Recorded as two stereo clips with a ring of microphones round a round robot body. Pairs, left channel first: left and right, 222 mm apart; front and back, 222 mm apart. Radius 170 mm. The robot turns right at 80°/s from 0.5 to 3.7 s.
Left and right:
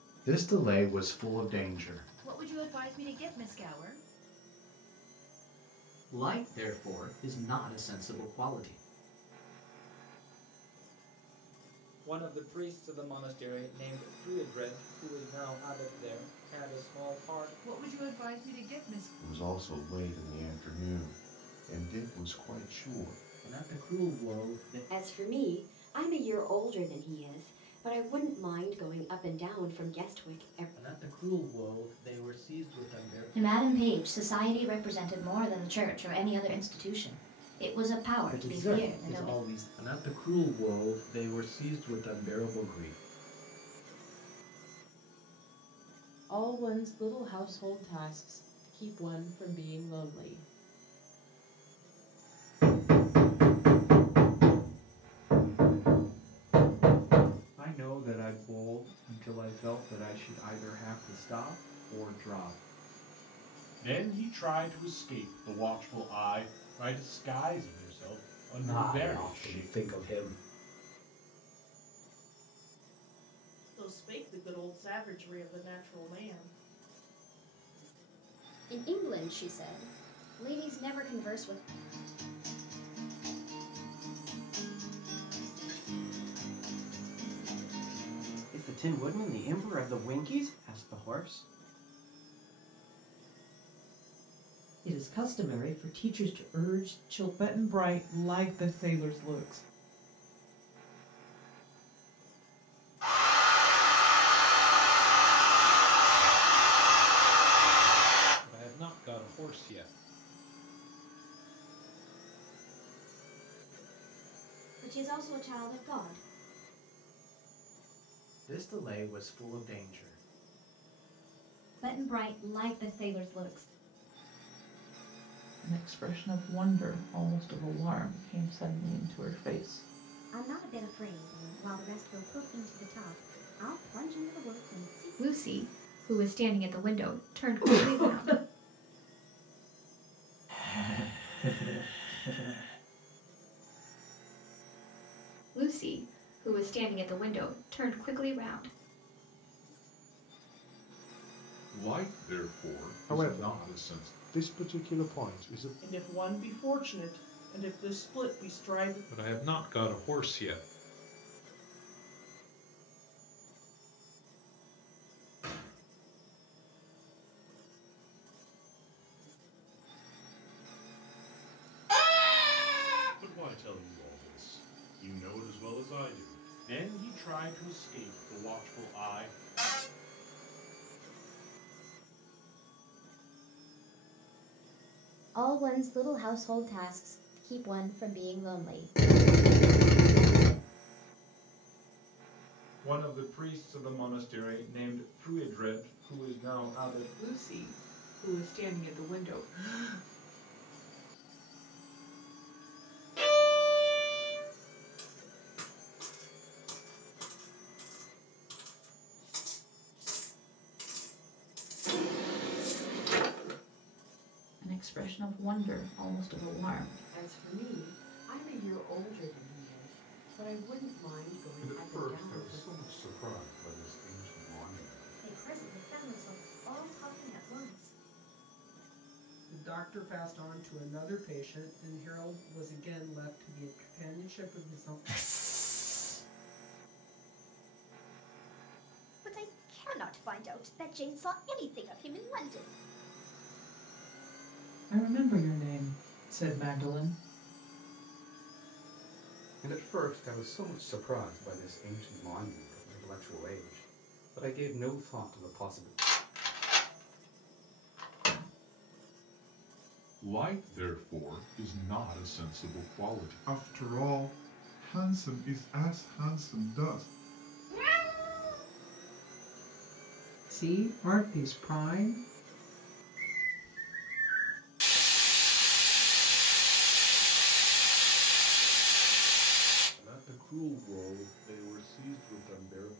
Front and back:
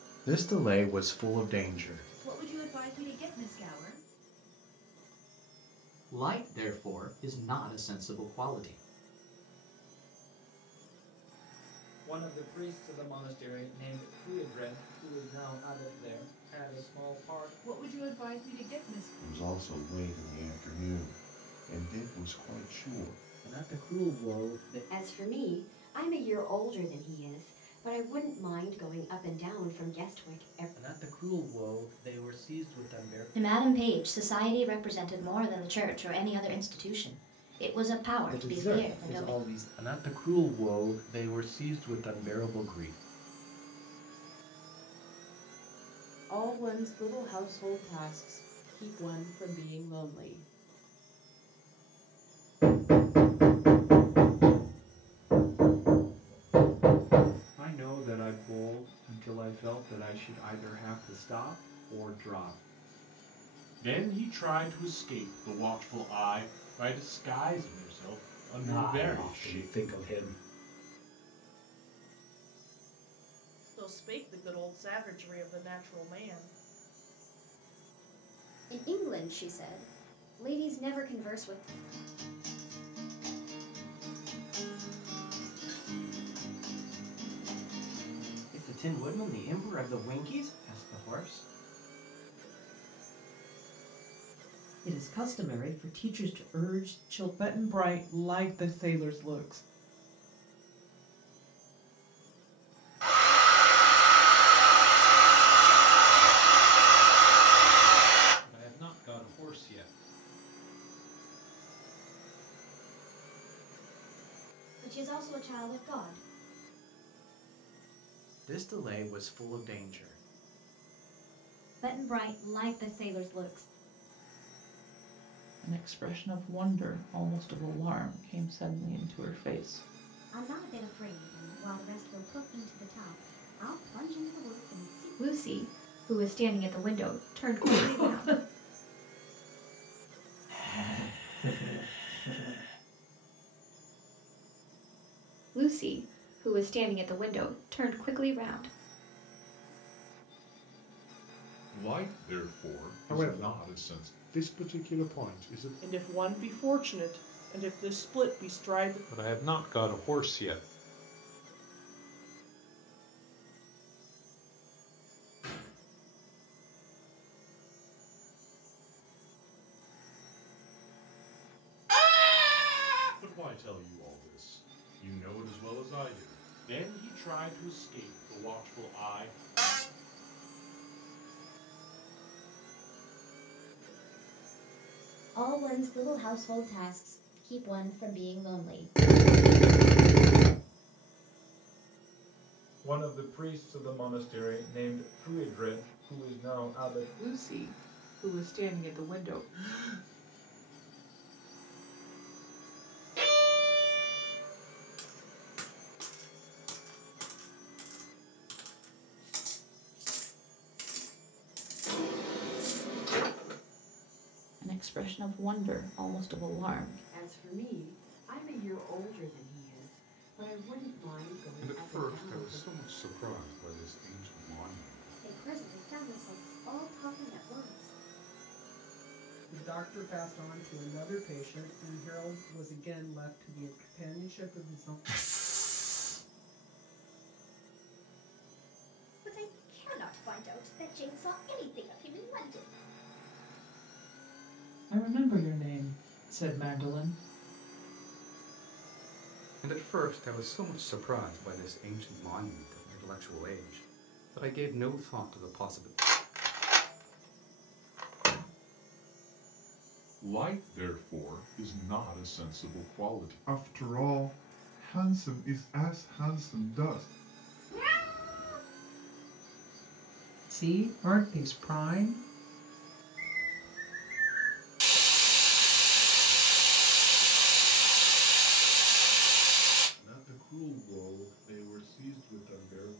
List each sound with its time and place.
0.3 s a man speaking: 65° left, 0.5 m; by 2.0 s 175° right, 0.5 m
2.2 s a woman speaking: 170° right, 0.6 m; by 4.0 s 55° right, 0.6 m
6.1 s a man speaking: 85° left, 0.9 m
12.1 s a man speaking: 35° right, 0.9 m
17.6 s a woman speaking: 80° right, 0.7 m
19.2 s a man speaking: 30° left, 0.9 m
23.4 s a man speaking: 80° right, 1.0 m
24.9 s a woman speaking: 40° right, 1.0 m
30.8 s a man speaking: 160° left, 0.9 m
33.4 s a woman speaking: 150° right, 0.8 m
38.3 s a man speaking: 40° left, 0.7 m
39.8 s a man speaking: 95° left, 0.8 m
46.3 s a woman speaking: 55° left, 0.7 m
52.6 s hammering: 90° right, 0.6 m
57.6 s a man speaking: 175° left, 0.8 m
63.8 s a man speaking: 170° left, 0.8 m
68.6 s a man speaking: 25° left, 0.8 m
73.8 s a woman speaking: 150° left, 0.8 m
78.7 s a woman speaking: 55° left, 0.7 m
81.7 s a guitar: 155° right, 1.4 m
88.5 s a man speaking: 35° right, 0.7 m
94.8 s a man speaking: 125° right, 0.6 m
97.4 s a woman speaking: 135° right, 0.6 m
103.0 s a hair dryer: 140° left, 0.7 m
108.5 s a man speaking: 40° right, 0.6 m
114.8 s a woman speaking: 125° right, 1.0 m
118.5 s a man speaking: 170° left, 0.6 m
121.8 s a woman speaking: 155° right, 0.8 m
125.6 s a woman speaking: 170° right, 0.5 m
130.3 s a woman speaking: 120° right, 0.7 m
135.2 s a woman speaking: 85° right, 0.7 m
137.6 s a giggle: 60° left, 0.8 m
140.5 s laughter: 10° left, 1.2 m
145.6 s a woman speaking: 135° left, 0.8 m
151.7 s a man speaking: 50° left, 0.6 m
153.1 s a man speaking: 30° left, 0.5 m
155.8 s a woman speaking: 135° left, 0.5 m
159.1 s a man speaking: 70° left, 0.6 m
165.4 s a gunshot: 10° right, 1.0 m
171.9 s a scream: 140° right, 0.7 m
173.2 s a man speaking: 45° right, 1.3 m
176.7 s a man speaking: 175° right, 0.9 m
179.6 s a cupboard door: 155° left, 0.6 m
185.3 s a woman speaking: 25° right, 0.6 m
189.0 s a drill: 85° left, 0.7 m
192.8 s a man speaking: 85° right, 1.2 m
197.2 s a woman speaking: 120° left, 0.8 m
199.5 s a gasp: 130° right, 1.2 m
203.2 s a violin: straight behind, 0.7 m
205.0 s a dropped coin: 160° left, 0.6 m
211.8 s a drawer: 55° right, 0.8 m
214.6 s a woman speaking: 120° left, 0.8 m
217.1 s a woman speaking: 75° right, 1.4 m
221.6 s a man speaking: 170° left, 0.7 m
225.2 s a woman speaking: 100° right, 1.2 m
229.5 s a woman speaking: 75° right, 1.4 m
235.1 s a hiss: 170° right, 0.7 m
239.2 s a woman speaking: 5° left, 0.7 m
244.9 s a woman speaking: 125° right, 0.9 m
249.6 s a man speaking: 170° left, 0.6 m
256.0 s a rattle: 100° left, 0.7 m
260.2 s a man speaking: 155° right, 1.5 m
263.5 s a man speaking: 80° right, 1.5 m
267.7 s a cat meowing: 80° right, 1.0 m
270.5 s a woman speaking: 115° left, 1.1 m
273.2 s a bird: 75° right, 1.2 m
274.8 s frying: 110° left, 1.2 m
280.0 s a man speaking: 20° right, 0.9 m